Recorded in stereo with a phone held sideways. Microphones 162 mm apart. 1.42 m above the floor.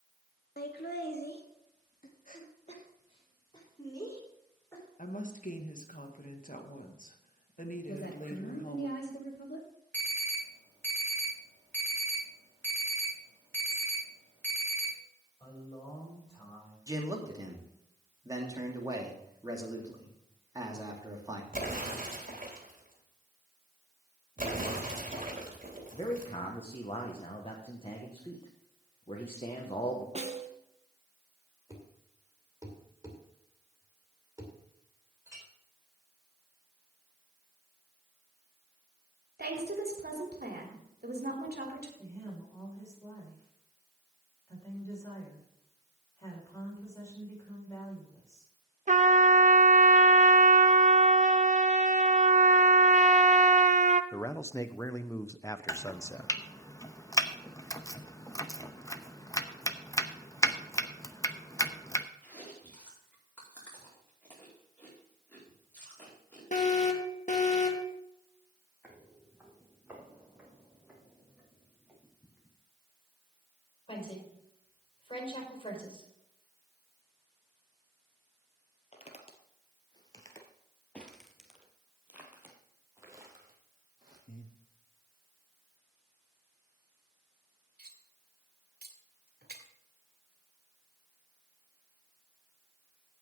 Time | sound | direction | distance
0.6 | laughter | 75° left (ahead or behind) | 2.5 m
5.0 | a woman speaking | 55° left (ahead or behind) | 1.6 m
7.9 | a woman speaking | 75° left (ahead or behind) | 1.7 m
9.9 | an alarm | 15° left (ahead or behind) | 3.5 m
15.4 | a man speaking | 25° left (ahead or behind) | 6 m
16.9 | a man speaking | 20° right (ahead or behind) | 2.5 m
21.5 | an explosion | 55° right (ahead or behind) | 3 m
25.9 | a man speaking | 35° left (ahead or behind) | 1.4 m
30.1 | a snare drum | 45° right (ahead or behind) | 1.5 m
31.7 | a thud | 20° right (ahead or behind) | 2.5 m
35.3 | a clink | 15° right (ahead or behind) | 4.5 m
39.4 | a woman speaking | 75° right (ahead or behind) | 3 m
42.0 | a woman speaking | 20° left (ahead or behind) | 5.5 m
48.9 | a trumpet | 50° right (ahead or behind) | 0.5 m
54.1 | a man speaking | 20° left (ahead or behind) | 0.7 m
55.7 | chopping | 20° left (ahead or behind) | 0.7 m
62.2 | chewing | 10° left (ahead or behind) | 4.5 m
66.5 | an alarm | 50° left (ahead or behind) | 1.6 m
68.8 | footsteps | 15° right (ahead or behind) | 3 m
73.9 | a woman speaking | 30° left (ahead or behind) | 5 m
78.9 | footsteps | 45° left (ahead or behind) | 2.0 m
84.3 | breathing | 55° left (ahead or behind) | 1.1 m
87.8 | cutlery clinking | 70° right (ahead or behind) | 2 m